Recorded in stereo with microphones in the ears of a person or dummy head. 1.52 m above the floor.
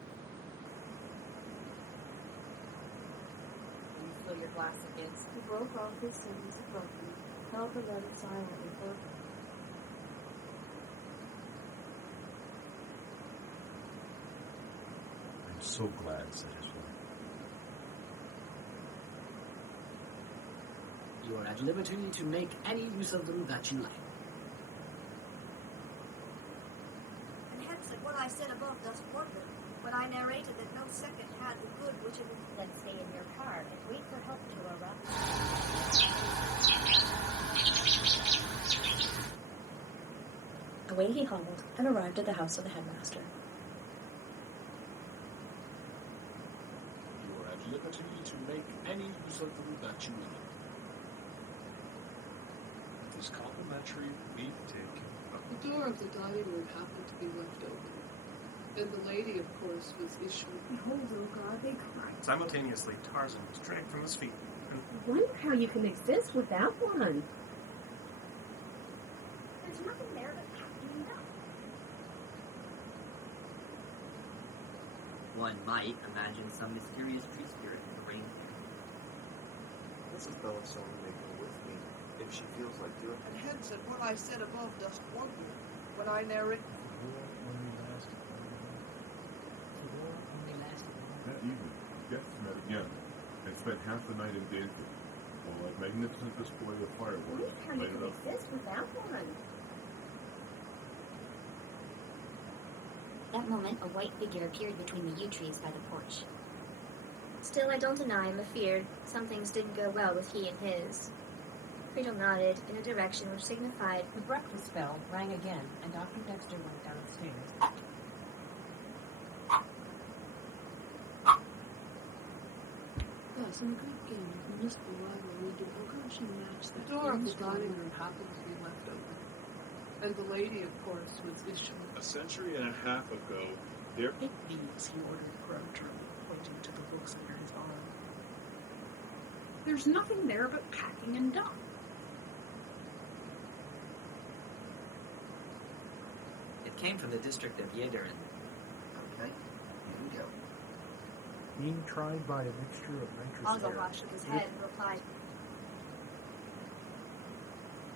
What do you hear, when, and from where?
3.9 s a woman speaking: 25° right (ahead or behind), 1.3 m
5.3 s a woman speaking: 10° left (ahead or behind), 1.1 m
15.4 s a man speaking: centre (ahead or behind), 1.5 m
21.2 s a man speaking: 75° right (ahead or behind), 1.4 m
27.5 s a woman speaking: 80° right, 1.0 m
32.6 s a woman speaking: 20° right (ahead or behind), 0.8 m
35.0 s a bird: 55° right (ahead or behind), 1.2 m
40.9 s a woman speaking: centre (ahead or behind), 1.0 m
47.2 s a man speaking: 40° right (ahead or behind), 1.1 m
53.0 s a man speaking: 60° right (ahead or behind), 1.0 m
55.5 s a woman speaking: 45° right (ahead or behind), 0.9 m
60.7 s a woman speaking: 50° left (ahead or behind), 0.6 m
62.2 s a man speaking: 75° left (ahead or behind), 0.6 m
64.9 s a woman speaking: 45° right (ahead or behind), 0.5 m
69.6 s a woman speaking: centre (ahead or behind), 1.5 m
75.3 s a man speaking: 65° left (ahead or behind), 0.9 m
80.1 s a man speaking: centre (ahead or behind), 1.2 m
83.2 s a woman speaking: 45° right (ahead or behind), 0.6 m
86.7 s a man speaking: 80° right, 1.7 m
89.7 s a man speaking: 65° right (ahead or behind), 1.3 m
91.2 s a man speaking: 5° right (ahead or behind), 1.5 m
97.1 s a woman speaking: 15° left (ahead or behind), 1.3 m
103.3 s a woman speaking: 30° right (ahead or behind), 0.7 m
107.4 s a woman speaking: 55° right (ahead or behind), 1.0 m
114.1 s a woman speaking: 5° right (ahead or behind), 1.6 m
117.6 s a whoosh: 35° right (ahead or behind), 0.5 m
123.3 s a woman speaking: 40° right (ahead or behind), 1.0 m
126.8 s a woman speaking: 10° right (ahead or behind), 1.5 m
131.9 s a man speaking: 50° right (ahead or behind), 1.0 m
134.2 s a woman speaking: 65° right (ahead or behind), 0.5 m
139.7 s a woman speaking: 50° left (ahead or behind), 0.5 m
146.6 s a man speaking: 65° right (ahead or behind), 0.8 m
148.9 s a man speaking: 85° right, 1.7 m
151.6 s a man speaking: 15° left (ahead or behind), 0.7 m
153.4 s a woman speaking: 85° right, 1.5 m